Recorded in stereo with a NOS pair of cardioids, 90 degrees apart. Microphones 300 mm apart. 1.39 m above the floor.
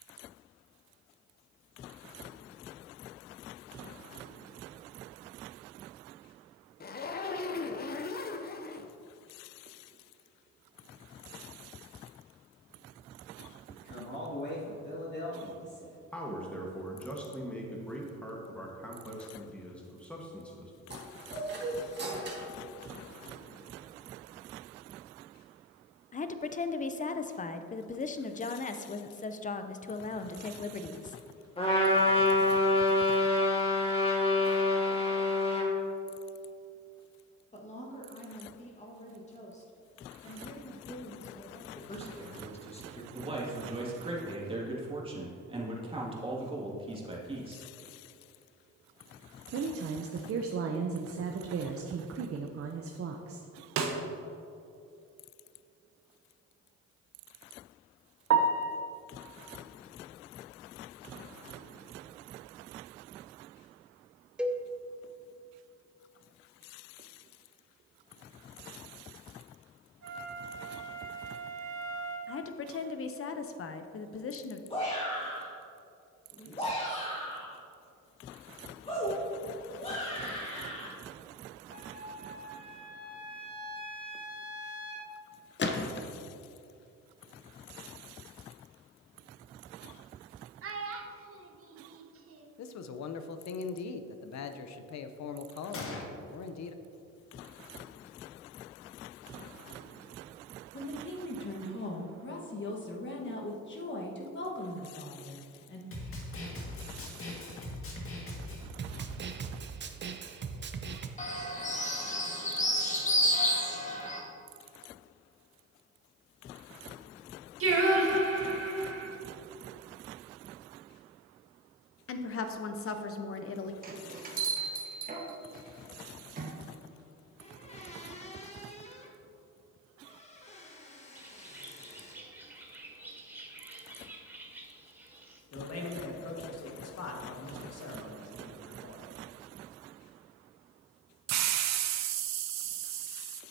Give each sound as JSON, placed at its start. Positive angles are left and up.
{"t": 6.8, "sound": "a zipper", "azimuth_deg": 30, "distance_m": 0.6}
{"t": 13.7, "sound": "a man speaking", "azimuth_deg": 35, "distance_m": 2.5}
{"t": 16.1, "sound": "a man speaking", "azimuth_deg": 5, "distance_m": 1.4}
{"t": 20.9, "sound": "a chime", "azimuth_deg": -35, "distance_m": 1.9}
{"t": 26.1, "sound": "a woman speaking", "azimuth_deg": 25, "distance_m": 0.6}
{"t": 31.6, "sound": "a trumpet", "azimuth_deg": 20, "distance_m": 1.6}
{"t": 37.5, "sound": "a woman speaking", "azimuth_deg": 25, "distance_m": 1.5}
{"t": 41.8, "sound": "a man speaking", "azimuth_deg": 20, "distance_m": 1.5}
{"t": 43.1, "sound": "a man speaking", "azimuth_deg": -20, "distance_m": 2.0}
{"t": 49.5, "sound": "a woman speaking", "azimuth_deg": -50, "distance_m": 0.7}
{"t": 53.8, "sound": "a snare drum", "azimuth_deg": -70, "distance_m": 1.0}
{"t": 58.3, "sound": "a piano", "azimuth_deg": -45, "distance_m": 0.7}
{"t": 64.4, "sound": "a cowbell", "azimuth_deg": -5, "distance_m": 0.7}
{"t": 70.0, "sound": "a flute", "azimuth_deg": -60, "distance_m": 2.0}
{"t": 72.3, "sound": "a woman speaking", "azimuth_deg": 50, "distance_m": 0.7}
{"t": 74.7, "sound": "a shout", "azimuth_deg": 20, "distance_m": 1.6}
{"t": 81.7, "sound": "a trumpet", "azimuth_deg": 65, "distance_m": 1.9}
{"t": 85.6, "sound": "a gunshot", "azimuth_deg": 40, "distance_m": 0.8}
{"t": 90.6, "sound": "a child speaking", "azimuth_deg": -45, "distance_m": 1.1}
{"t": 92.6, "sound": "a man speaking", "azimuth_deg": 65, "distance_m": 0.7}
{"t": 95.7, "sound": "a gunshot", "azimuth_deg": 45, "distance_m": 1.3}
{"t": 100.7, "sound": "a woman speaking", "azimuth_deg": 40, "distance_m": 1.5}
{"t": 105.9, "sound": "a snare drum", "azimuth_deg": 45, "distance_m": 1.9}
{"t": 108.8, "sound": "a snare drum", "azimuth_deg": -35, "distance_m": 0.7}
{"t": 111.2, "sound": "a bird", "azimuth_deg": 25, "distance_m": 1.5}
{"t": 117.6, "sound": "singing", "azimuth_deg": -45, "distance_m": 1.8}
{"t": 122.1, "sound": "a woman speaking", "azimuth_deg": 50, "distance_m": 0.9}
{"t": 123.8, "sound": "a bell", "azimuth_deg": -30, "distance_m": 1.3}
{"t": 127.4, "sound": "a squeak", "azimuth_deg": 25, "distance_m": 1.0}
{"t": 131.2, "sound": "a bird", "azimuth_deg": -5, "distance_m": 1.1}
{"t": 135.5, "sound": "a man speaking", "azimuth_deg": 55, "distance_m": 1.6}
{"t": 141.3, "sound": "a hiss", "azimuth_deg": -65, "distance_m": 0.6}